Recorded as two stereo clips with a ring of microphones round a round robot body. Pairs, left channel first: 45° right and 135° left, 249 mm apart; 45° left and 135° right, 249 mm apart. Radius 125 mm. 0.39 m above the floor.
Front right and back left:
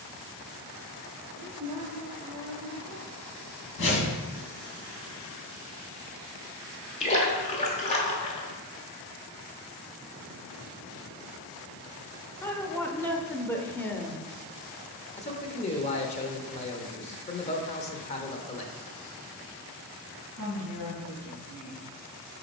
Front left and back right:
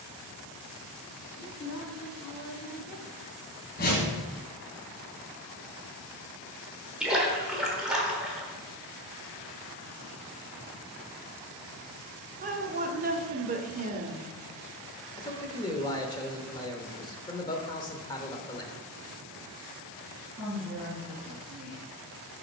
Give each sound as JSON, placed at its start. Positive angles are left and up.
{"t": 1.4, "sound": "a woman speaking", "azimuth_deg": 85, "distance_m": 1.2}
{"t": 3.8, "sound": "a whoosh", "azimuth_deg": -5, "distance_m": 3.0}
{"t": 7.0, "sound": "a splash", "azimuth_deg": -50, "distance_m": 1.3}
{"t": 12.4, "sound": "a woman speaking", "azimuth_deg": -120, "distance_m": 0.8}
{"t": 15.2, "sound": "a man speaking", "azimuth_deg": -10, "distance_m": 1.0}
{"t": 20.3, "sound": "a woman speaking", "azimuth_deg": -50, "distance_m": 3.5}